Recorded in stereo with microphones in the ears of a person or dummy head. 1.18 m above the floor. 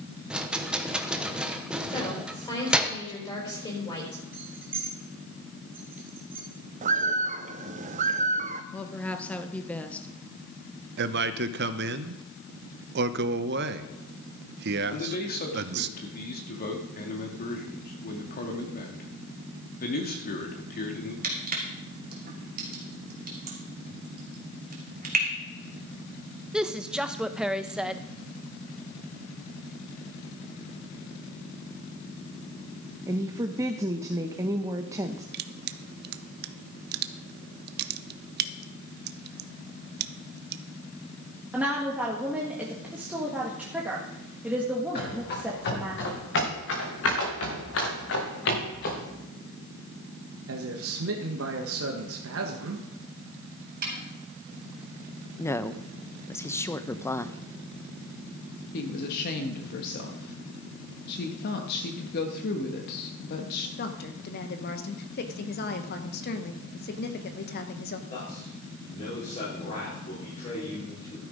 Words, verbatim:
So, science can change your dark skin white. Well, perhaps that would be best. Am I to come in or go away? He asked. On the day subsequent to these devout animadversions, when the Parliament met, a new spirit appeared in This is just what Perry said. And he forbids me to make any more attempts. A man without a woman is a pistol without a trigger. It is the woman that sets the man. As if smitten by a sudden spasm. No, was his short reply. He was ashamed of herself. She thought she could go through with it, but... She... Doctor, demanded Marston, fixing his eye upon him sternly, and significantly tapping his own. Thus, no sudden wrath will betray you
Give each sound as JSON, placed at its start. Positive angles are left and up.
{"t": 0.3, "sound": "a rattle", "side_deg": -10, "distance_m": 0.8}
{"t": 1.9, "sound": "a woman speaking", "side_deg": 20, "distance_m": 4.5}
{"t": 4.3, "sound": "keys jangling", "side_deg": -10, "distance_m": 1.7}
{"t": 6.8, "sound": "a bird", "side_deg": -40, "distance_m": 0.5}
{"t": 8.7, "sound": "a woman speaking", "side_deg": 10, "distance_m": 0.9}
{"t": 11.0, "sound": "a man speaking", "side_deg": -60, "distance_m": 0.7}
{"t": 14.9, "sound": "a man speaking", "side_deg": 45, "distance_m": 2.0}
{"t": 21.2, "sound": "crushing", "side_deg": -55, "distance_m": 2.5}
{"t": 26.5, "sound": "a woman speaking", "side_deg": -5, "distance_m": 0.7}
{"t": 33.1, "sound": "a woman speaking", "side_deg": -15, "distance_m": 0.7}
{"t": 35.3, "sound": "crushing", "side_deg": -50, "distance_m": 0.8}
{"t": 41.5, "sound": "a woman speaking", "side_deg": -10, "distance_m": 1.6}
{"t": 45.0, "sound": "running footsteps", "side_deg": 45, "distance_m": 5.5}
{"t": 50.5, "sound": "a man speaking", "side_deg": -75, "distance_m": 1.4}
{"t": 53.8, "sound": "a snare drum", "side_deg": -55, "distance_m": 4.0}
{"t": 55.4, "sound": "a woman speaking", "side_deg": 10, "distance_m": 0.6}
{"t": 58.7, "sound": "a woman speaking", "side_deg": 55, "distance_m": 1.3}
{"t": 63.8, "sound": "a woman speaking", "side_deg": 45, "distance_m": 1.2}
{"t": 68.1, "sound": "a man speaking", "side_deg": 40, "distance_m": 4.5}